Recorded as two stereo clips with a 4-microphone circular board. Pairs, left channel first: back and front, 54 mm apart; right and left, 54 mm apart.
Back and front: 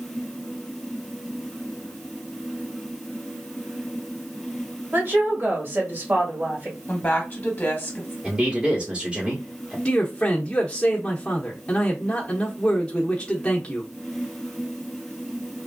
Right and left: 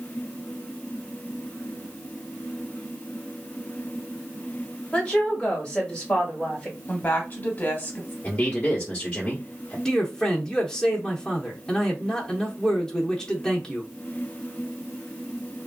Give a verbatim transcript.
Let Joe go, said his father, laughing. And back to the desk. Indeed it is, Mister Jimmy. Dear friend, you have saved my father, and I have not enough words with which to thank you.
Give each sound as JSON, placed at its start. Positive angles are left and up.
{"t": 4.9, "sound": "a woman speaking", "azimuth_deg": -20, "distance_m": 1.6}
{"t": 6.9, "sound": "a woman speaking", "azimuth_deg": -125, "distance_m": 1.0}
{"t": 8.2, "sound": "a man speaking", "azimuth_deg": -50, "distance_m": 1.3}
{"t": 9.8, "sound": "a man speaking", "azimuth_deg": -150, "distance_m": 0.7}